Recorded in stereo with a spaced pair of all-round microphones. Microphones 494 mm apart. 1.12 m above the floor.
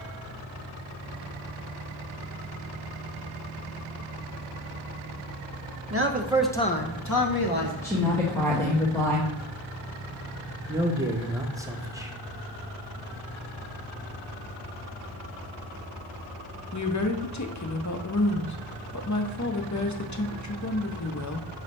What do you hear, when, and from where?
5.9 s a man speaking: 30° right (ahead or behind), 0.9 m; by 7.7 s 55° left (ahead or behind), 1.3 m
7.8 s a woman speaking: 5° left (ahead or behind), 1.2 m
10.7 s a man speaking: 5° right (ahead or behind), 0.8 m
16.7 s a woman speaking: 35° left (ahead or behind), 0.7 m